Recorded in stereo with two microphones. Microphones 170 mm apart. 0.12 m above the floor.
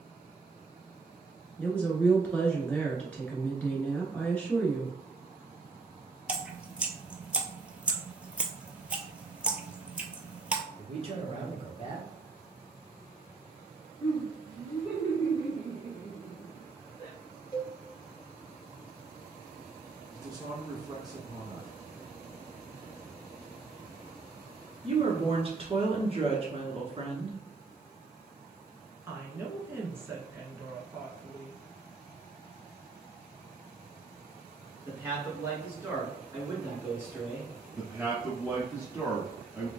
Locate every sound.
1.6 s a woman speaking: 10° left (ahead or behind), 1.4 m
6.3 s dripping: 10° right (ahead or behind), 0.6 m
10.8 s a man speaking: 35° right (ahead or behind), 1.4 m
14.0 s laughter: 5° right (ahead or behind), 1.9 m
17.5 s a cowbell: 25° left (ahead or behind), 1.2 m
20.1 s a man speaking: 25° right (ahead or behind), 1.1 m
24.8 s a woman speaking: 35° right (ahead or behind), 1.3 m
29.1 s a woman speaking: 15° right (ahead or behind), 1.2 m
34.9 s a man speaking: 15° right (ahead or behind), 1.7 m
37.8 s a man speaking: 15° right (ahead or behind), 1.8 m